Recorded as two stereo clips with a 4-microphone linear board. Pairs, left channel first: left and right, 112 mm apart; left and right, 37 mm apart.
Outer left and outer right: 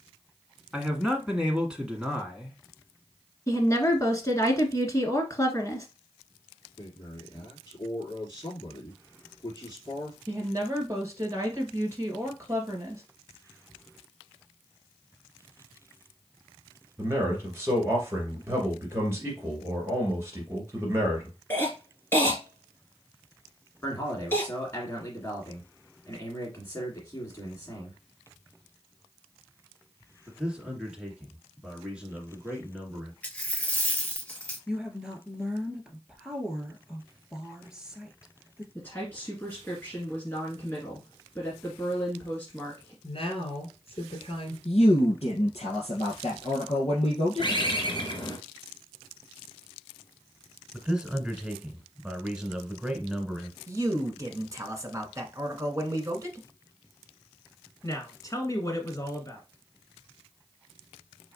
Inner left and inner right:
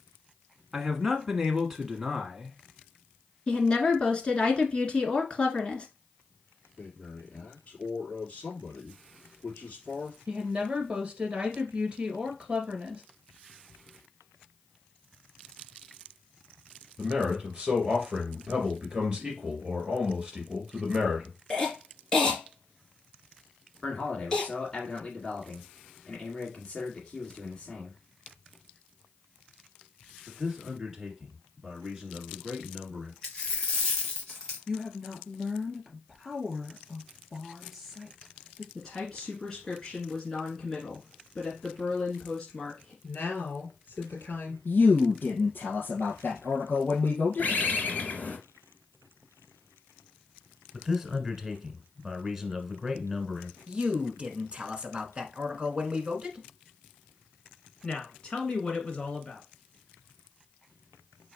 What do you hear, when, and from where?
0.7 s a man speaking: 5° right (ahead or behind), 1.3 m
3.5 s a woman speaking: 30° left (ahead or behind), 1.6 m
6.8 s a man speaking: 35° left (ahead or behind), 3 m
10.3 s a woman speaking: 25° right (ahead or behind), 2 m
17.0 s a man speaking: 25° right (ahead or behind), 2.5 m
21.5 s a cough: 20° left (ahead or behind), 2 m
23.8 s a man speaking: 25° left (ahead or behind), 1.9 m
30.3 s a man speaking: 10° right (ahead or behind), 2 m
33.2 s a dropped coin: 15° left (ahead or behind), 1.6 m
34.7 s a woman speaking: 5° right (ahead or behind), 1.9 m
38.8 s a woman speaking: 20° left (ahead or behind), 1.8 m
43.0 s a woman speaking: 55° left (ahead or behind), 3 m
44.6 s a man speaking: 65° left (ahead or behind), 2.5 m
47.4 s a bird: 45° left (ahead or behind), 2.0 m
50.7 s a man speaking: 10° right (ahead or behind), 1.3 m
53.7 s a man speaking: 30° right (ahead or behind), 1.3 m
57.8 s a woman speaking: 30° left (ahead or behind), 1.6 m